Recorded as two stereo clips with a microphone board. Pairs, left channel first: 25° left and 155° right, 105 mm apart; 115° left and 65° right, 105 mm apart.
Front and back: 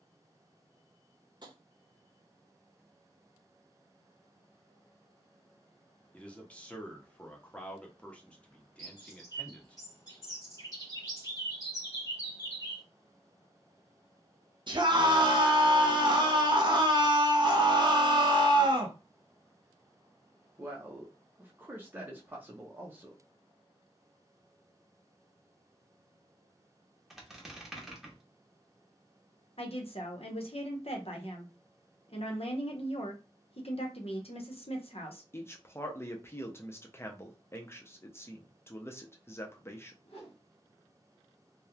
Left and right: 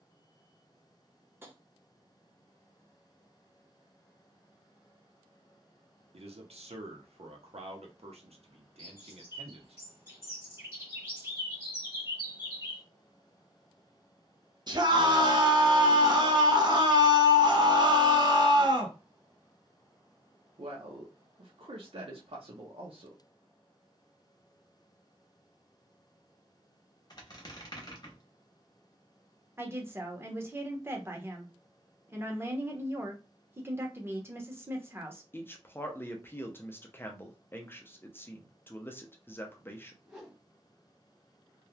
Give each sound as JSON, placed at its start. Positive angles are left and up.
{"t": 1.4, "sound": "tapping", "azimuth_deg": -130, "distance_m": 0.6}
{"t": 6.1, "sound": "a man speaking", "azimuth_deg": -55, "distance_m": 0.7}
{"t": 8.8, "sound": "a bird", "azimuth_deg": -20, "distance_m": 1.6}
{"t": 14.7, "sound": "a scream", "azimuth_deg": -115, "distance_m": 0.8}
{"t": 20.6, "sound": "a man speaking", "azimuth_deg": -85, "distance_m": 0.5}
{"t": 27.1, "sound": "a squeak", "azimuth_deg": 115, "distance_m": 0.8}
{"t": 29.6, "sound": "a woman speaking", "azimuth_deg": 0, "distance_m": 0.8}
{"t": 35.3, "sound": "a man speaking", "azimuth_deg": 65, "distance_m": 0.5}
{"t": 40.0, "sound": "a whoosh", "azimuth_deg": 10, "distance_m": 1.0}